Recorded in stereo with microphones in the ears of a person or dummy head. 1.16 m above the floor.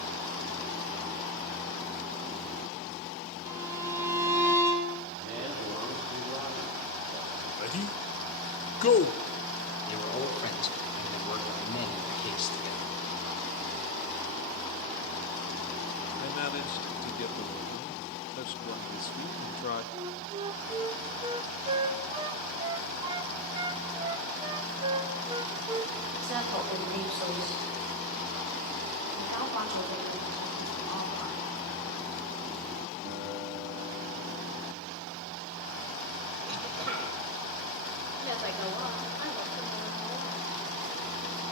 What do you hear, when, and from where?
3.5 s a violin: 20° right (ahead or behind), 2.5 m
5.2 s a man speaking: 50° right (ahead or behind), 5 m
7.6 s a man speaking: 40° left (ahead or behind), 0.9 m
9.9 s a man speaking: 25° left (ahead or behind), 3 m
16.2 s a man speaking: 40° left (ahead or behind), 1.0 m
19.9 s a flute: 25° right (ahead or behind), 0.7 m
26.2 s a woman speaking: 55° right (ahead or behind), 5 m
29.2 s a woman speaking: 85° right, 5 m
33.0 s a guitar: 50° right (ahead or behind), 8.5 m
36.5 s a cough: 55° right (ahead or behind), 4.5 m
38.2 s a woman speaking: 20° right (ahead or behind), 5.5 m